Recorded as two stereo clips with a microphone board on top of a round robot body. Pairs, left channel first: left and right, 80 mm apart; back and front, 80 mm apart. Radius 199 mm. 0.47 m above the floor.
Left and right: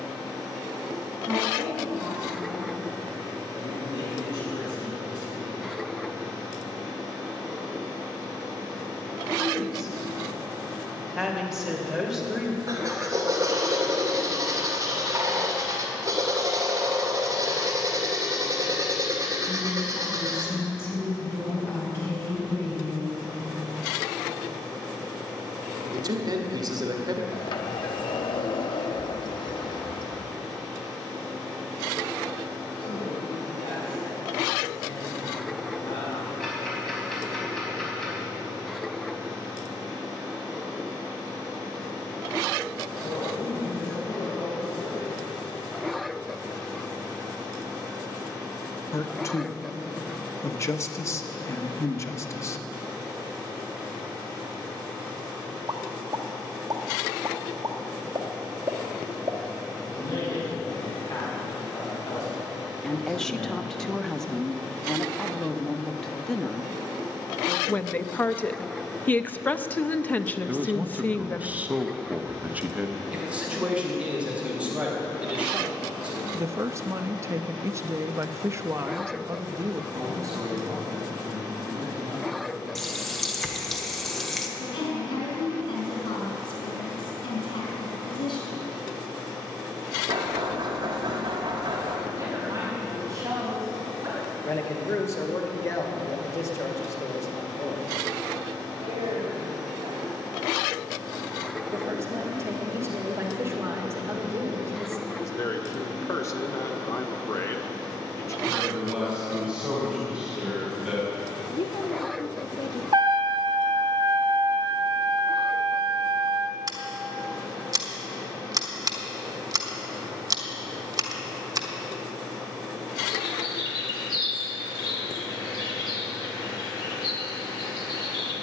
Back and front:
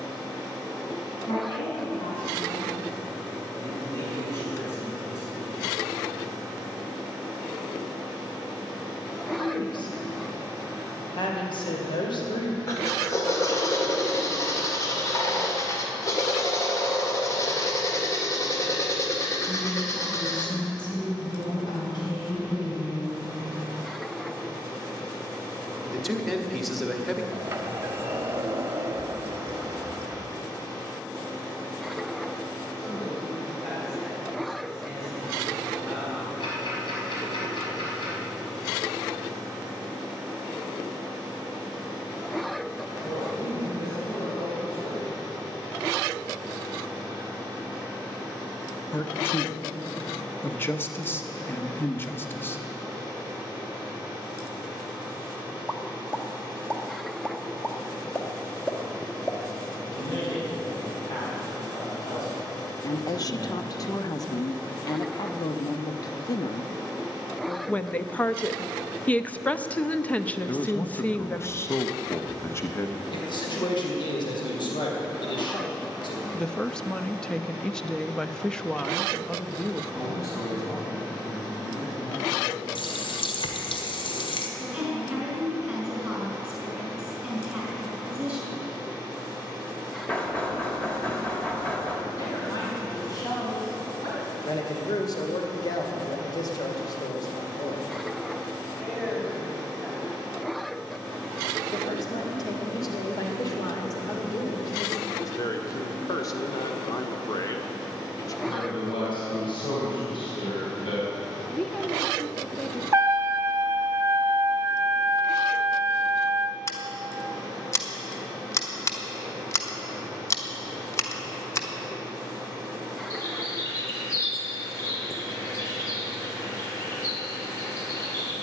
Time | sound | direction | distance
1.3 | a woman speaking | 170° right | 6 m
3.6 | a man speaking | 120° left | 6 m
9.4 | a woman speaking | 175° right | 3 m
12.7 | a drill | 130° right | 2.5 m
19.5 | a woman speaking | 150° left | 4 m
25.8 | a man speaking | 90° right | 1.9 m
27.3 | a sliding door | 65° left | 0.7 m
32.8 | a man speaking | 95° left | 4.5 m
36.4 | ticking | 175° left | 5 m
42.9 | a man speaking | 140° left | 6.5 m
48.9 | a man speaking | 130° left | 1.4 m
55.7 | a pop | 105° right | 1.5 m
59.8 | a man speaking | 135° left | 4.5 m
62.8 | a woman speaking | 170° left | 1.1 m
67.7 | a woman speaking | 130° left | 0.8 m
70.5 | a man speaking | 150° right | 1.1 m
73.1 | a man speaking | 165° right | 3 m
76.3 | a woman speaking | 105° right | 0.8 m
79.9 | a man speaking | 135° right | 6 m
82.8 | a running tap | 175° left | 1.5 m
84.6 | a woman speaking | 80° left | 5.5 m
90.1 | knocking | 110° right | 1.9 m
92.1 | a woman speaking | 140° right | 5 m
94.5 | a man speaking | 145° left | 2 m
98.8 | a woman speaking | 100° right | 3.5 m
101.7 | a woman speaking | 145° right | 2.5 m
105.1 | a man speaking | 140° left | 1.6 m
108.5 | a man speaking | 170° right | 3.5 m
111.5 | a woman speaking | 100° left | 1.2 m
112.9 | a trumpet | 60° right | 0.8 m
116.7 | scissors | 125° right | 1.3 m
123.1 | a bird | 125° left | 3 m